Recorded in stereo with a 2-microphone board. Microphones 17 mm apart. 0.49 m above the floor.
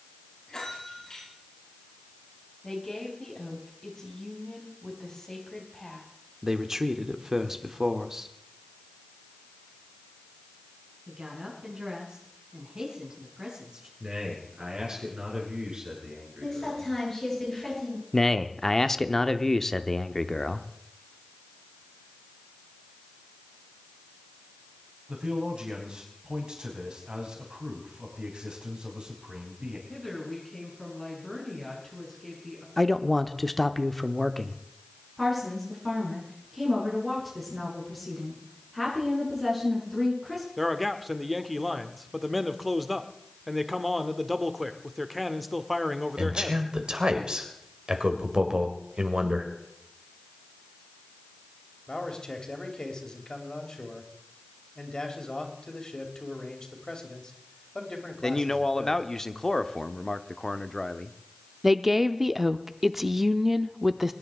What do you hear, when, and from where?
0.5 s a bell: 50° left (ahead or behind), 10 m
2.6 s a woman speaking: 35° left (ahead or behind), 4 m
6.4 s a man speaking: 25° right (ahead or behind), 1.1 m
11.1 s a woman speaking: 50° right (ahead or behind), 4.5 m
14.0 s a man speaking: 55° right (ahead or behind), 6 m
16.4 s a woman speaking: 25° left (ahead or behind), 9.5 m
18.1 s a man speaking: 25° left (ahead or behind), 0.7 m
25.1 s a man speaking: 75° right (ahead or behind), 4 m
29.9 s a woman speaking: 15° left (ahead or behind), 5.5 m
32.8 s a man speaking: 10° left (ahead or behind), 0.8 m
35.2 s a woman speaking: 5° left (ahead or behind), 7 m
40.6 s a man speaking: 5° right (ahead or behind), 1.0 m
46.2 s a man speaking: 60° right (ahead or behind), 2 m
51.9 s a man speaking: 50° left (ahead or behind), 2.5 m
58.2 s a man speaking: 30° left (ahead or behind), 0.8 m
61.6 s a woman speaking: 15° right (ahead or behind), 0.7 m